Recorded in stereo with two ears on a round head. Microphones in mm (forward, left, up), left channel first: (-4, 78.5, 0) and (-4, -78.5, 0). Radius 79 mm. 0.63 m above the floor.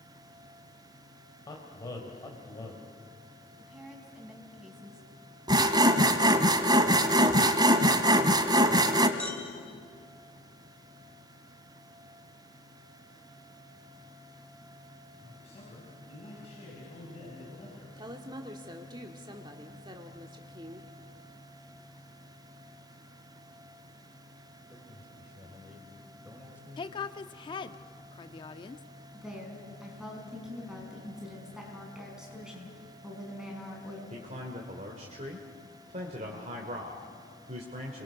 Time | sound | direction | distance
1.5 | a man speaking | 20° left (ahead or behind) | 4 m
3.6 | a woman speaking | 5° right (ahead or behind) | 4.5 m
5.5 | sawing | 25° right (ahead or behind) | 1.2 m
9.2 | a clink | 5° left (ahead or behind) | 4.5 m
15.2 | a man speaking | 35° left (ahead or behind) | 5.5 m
18.0 | a woman speaking | 25° right (ahead or behind) | 1.3 m
24.7 | a man speaking | 10° right (ahead or behind) | 3.5 m
26.8 | a woman speaking | 25° left (ahead or behind) | 0.9 m
29.1 | a woman speaking | 5° right (ahead or behind) | 4.5 m
34.1 | a man speaking | 40° right (ahead or behind) | 2 m